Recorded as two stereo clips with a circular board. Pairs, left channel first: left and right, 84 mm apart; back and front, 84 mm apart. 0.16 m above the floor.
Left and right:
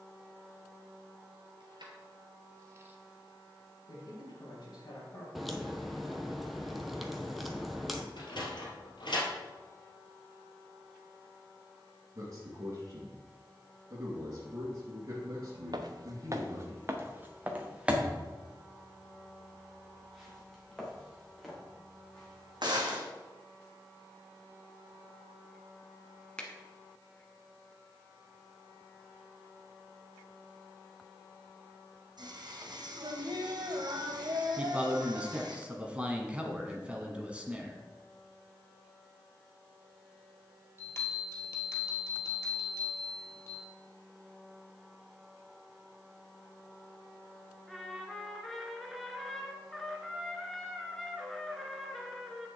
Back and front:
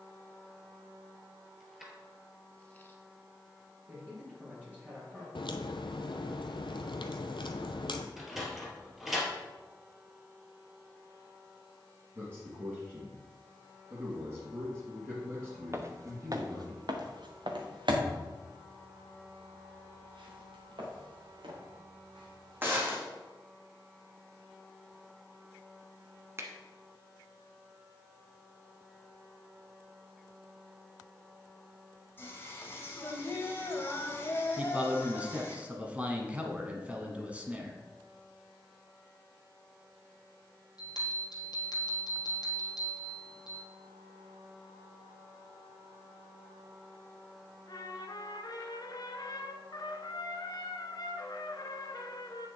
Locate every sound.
1.6 s keys jangling: 85° right, 2.5 m; by 3.0 s 150° right, 1.0 m
3.9 s a man speaking: 65° left, 4 m
5.3 s a crack: straight behind, 0.8 m
8.2 s a sliding door: 90° left, 2 m
12.2 s a man speaking: 55° right, 2.5 m
15.7 s footsteps: 55° right, 1.1 m; by 22.7 s 10° left, 4 m
22.6 s a gunshot: 65° right, 2 m
26.4 s a finger snap: 25° left, 1.1 m
32.2 s singing: 115° right, 1.6 m
34.6 s a man speaking: 40° right, 1.2 m
40.8 s a bell: 145° left, 1.6 m
47.7 s a trumpet: 175° left, 1.0 m